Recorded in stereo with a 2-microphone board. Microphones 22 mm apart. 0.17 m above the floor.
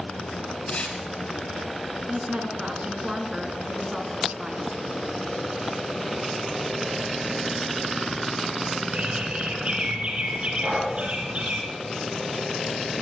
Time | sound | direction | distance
0.7 | tape being pulled | 65° left (ahead or behind) | 3.5 m
2.1 | a woman speaking | 45° right (ahead or behind) | 1.7 m
8.9 | a bird | 70° right (ahead or behind) | 3 m
10.6 | breathing | 55° right (ahead or behind) | 7 m